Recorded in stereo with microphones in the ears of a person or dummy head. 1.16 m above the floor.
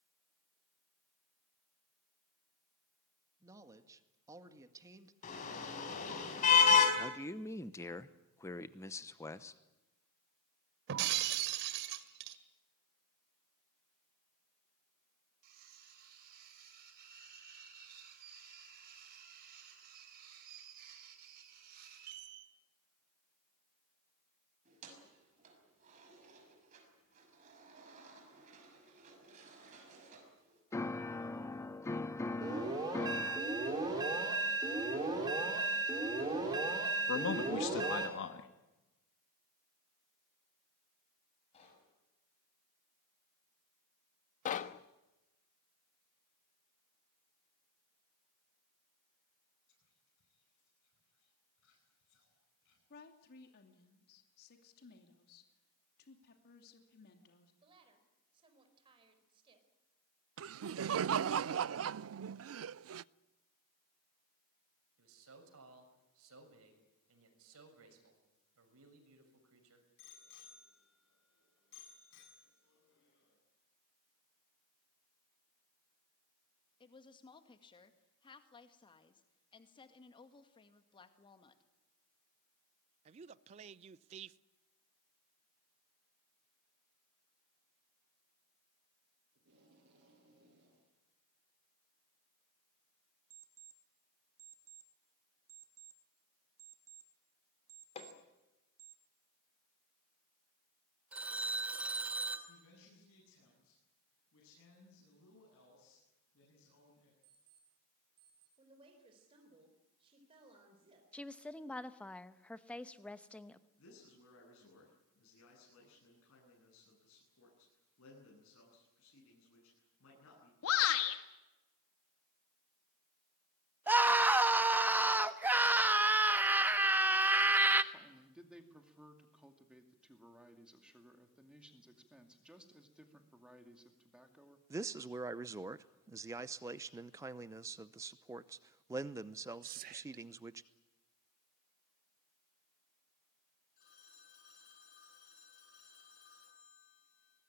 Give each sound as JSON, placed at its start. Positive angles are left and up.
{"t": 3.4, "sound": "a man speaking", "side_deg": -20, "distance_m": 1.6}
{"t": 5.2, "sound": "a car horn", "side_deg": 40, "distance_m": 4.5}
{"t": 7.0, "sound": "a man speaking", "side_deg": 15, "distance_m": 0.9}
{"t": 10.9, "sound": "breaking glass", "side_deg": -60, "distance_m": 1.6}
{"t": 15.4, "sound": "cutlery clinking", "side_deg": -55, "distance_m": 3.5}
{"t": 22.1, "sound": "a chime", "side_deg": -60, "distance_m": 2.5}
{"t": 24.6, "sound": "keys jangling", "side_deg": -45, "distance_m": 6.0}
{"t": 30.7, "sound": "a piano", "side_deg": 15, "distance_m": 1.0}
{"t": 32.4, "sound": "an alarm", "side_deg": -20, "distance_m": 4.0}
{"t": 37.1, "sound": "a man speaking", "side_deg": 70, "distance_m": 1.4}
{"t": 41.5, "sound": "knocking", "side_deg": 30, "distance_m": 8.5}
{"t": 44.5, "sound": "knocking", "side_deg": 45, "distance_m": 0.9}
{"t": 49.7, "sound": "whispering", "side_deg": 75, "distance_m": 9.5}
{"t": 52.9, "sound": "a woman speaking", "side_deg": 55, "distance_m": 2.5}
{"t": 57.6, "sound": "a woman speaking", "side_deg": -30, "distance_m": 4.5}
{"t": 60.4, "sound": "laughter", "side_deg": -70, "distance_m": 0.5}
{"t": 65.0, "sound": "a man speaking", "side_deg": -85, "distance_m": 6.5}
{"t": 70.0, "sound": "a bicycle bell", "side_deg": 70, "distance_m": 7.5}
{"t": 76.8, "sound": "a woman speaking", "side_deg": 25, "distance_m": 1.9}
{"t": 83.0, "sound": "a man speaking", "side_deg": -35, "distance_m": 0.7}
{"t": 89.3, "sound": "tape being pulled", "side_deg": -60, "distance_m": 9.5}
{"t": 93.3, "sound": "an alarm clock", "side_deg": -10, "distance_m": 1.0}
{"t": 98.0, "sound": "hammering", "side_deg": 35, "distance_m": 3.0}
{"t": 101.1, "sound": "a phone ringing", "side_deg": -10, "distance_m": 2.5}
{"t": 102.5, "sound": "a man speaking", "side_deg": 80, "distance_m": 8.5}
{"t": 107.2, "sound": "an alarm clock", "side_deg": -80, "distance_m": 9.0}
{"t": 108.6, "sound": "a woman speaking", "side_deg": -35, "distance_m": 4.0}
{"t": 111.1, "sound": "a woman speaking", "side_deg": 10, "distance_m": 0.9}
{"t": 113.8, "sound": "a man speaking", "side_deg": 80, "distance_m": 9.5}
{"t": 120.6, "sound": "a shout", "side_deg": 80, "distance_m": 1.3}
{"t": 123.9, "sound": "a scream", "side_deg": -5, "distance_m": 1.1}
{"t": 127.9, "sound": "a man speaking", "side_deg": -5, "distance_m": 2.0}
{"t": 134.7, "sound": "a man speaking", "side_deg": -15, "distance_m": 0.7}
{"t": 139.6, "sound": "whispering", "side_deg": -40, "distance_m": 0.7}
{"t": 143.8, "sound": "a phone ringing", "side_deg": 50, "distance_m": 8.0}